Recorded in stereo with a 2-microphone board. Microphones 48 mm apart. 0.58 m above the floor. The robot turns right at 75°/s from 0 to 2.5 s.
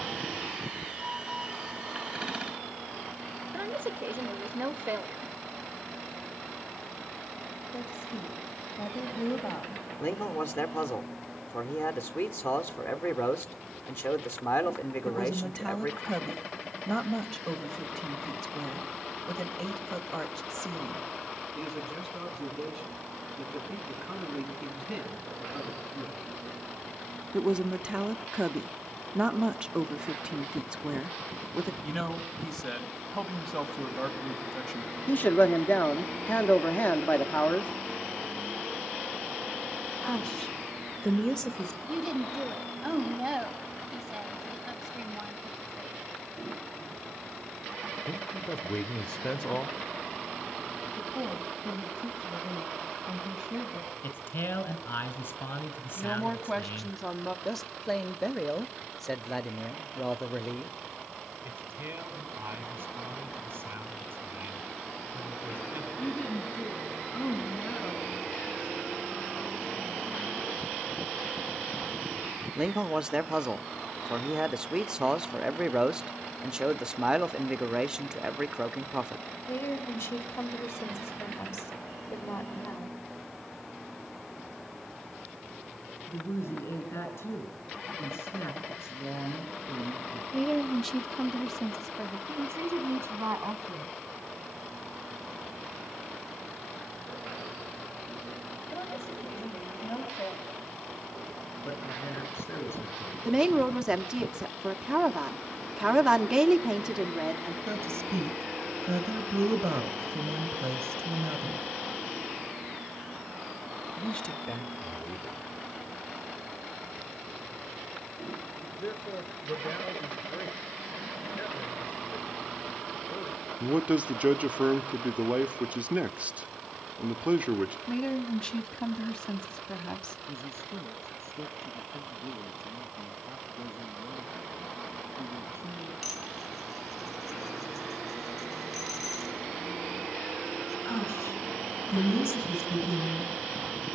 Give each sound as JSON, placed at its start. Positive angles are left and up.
{"t": 3.5, "sound": "a woman speaking", "side_deg": -50, "distance_m": 0.9}
{"t": 7.7, "sound": "a woman speaking", "side_deg": 55, "distance_m": 3.0}
{"t": 10.0, "sound": "a man speaking", "side_deg": 60, "distance_m": 1.2}
{"t": 15.1, "sound": "a woman speaking", "side_deg": 10, "distance_m": 2.5}
{"t": 21.6, "sound": "a man speaking", "side_deg": 0, "distance_m": 6.5}
{"t": 27.3, "sound": "a woman speaking", "side_deg": -20, "distance_m": 0.6}
{"t": 31.8, "sound": "a man speaking", "side_deg": 5, "distance_m": 2.5}
{"t": 35.1, "sound": "a man speaking", "side_deg": 40, "distance_m": 0.8}
{"t": 40.0, "sound": "a woman speaking", "side_deg": 15, "distance_m": 2.5}
{"t": 41.9, "sound": "a woman speaking", "side_deg": -5, "distance_m": 3.5}
{"t": 48.0, "sound": "a man speaking", "side_deg": 35, "distance_m": 0.9}
{"t": 51.0, "sound": "a woman speaking", "side_deg": -5, "distance_m": 4.0}
{"t": 54.0, "sound": "a man speaking", "side_deg": 60, "distance_m": 2.5}
{"t": 56.0, "sound": "a woman speaking", "side_deg": 0, "distance_m": 0.9}
{"t": 57.5, "sound": "a man speaking", "side_deg": 5, "distance_m": 0.6}
{"t": 61.4, "sound": "a man speaking", "side_deg": -45, "distance_m": 5.0}
{"t": 66.0, "sound": "a woman speaking", "side_deg": 45, "distance_m": 7.0}
{"t": 72.5, "sound": "a man speaking", "side_deg": -15, "distance_m": 0.6}
{"t": 79.5, "sound": "a woman speaking", "side_deg": 70, "distance_m": 2.5}
{"t": 86.1, "sound": "a woman speaking", "side_deg": 70, "distance_m": 8.0}
{"t": 90.3, "sound": "a woman speaking", "side_deg": 5, "distance_m": 1.0}
{"t": 92.3, "sound": "a woman speaking", "side_deg": -65, "distance_m": 4.0}
{"t": 98.7, "sound": "a woman speaking", "side_deg": 65, "distance_m": 4.0}
{"t": 101.7, "sound": "a man speaking", "side_deg": 70, "distance_m": 7.5}
{"t": 103.2, "sound": "a woman speaking", "side_deg": -15, "distance_m": 1.1}
{"t": 107.7, "sound": "a woman speaking", "side_deg": -65, "distance_m": 3.5}
{"t": 114.0, "sound": "a man speaking", "side_deg": 25, "distance_m": 0.9}
{"t": 118.8, "sound": "a man speaking", "side_deg": 50, "distance_m": 2.0}
{"t": 123.6, "sound": "a man speaking", "side_deg": -30, "distance_m": 0.6}
{"t": 127.9, "sound": "a woman speaking", "side_deg": 20, "distance_m": 1.1}
{"t": 130.3, "sound": "a man speaking", "side_deg": -70, "distance_m": 5.5}
{"t": 136.0, "sound": "dishes clattering", "side_deg": 0, "distance_m": 3.0}
{"t": 140.8, "sound": "a woman speaking", "side_deg": 80, "distance_m": 7.5}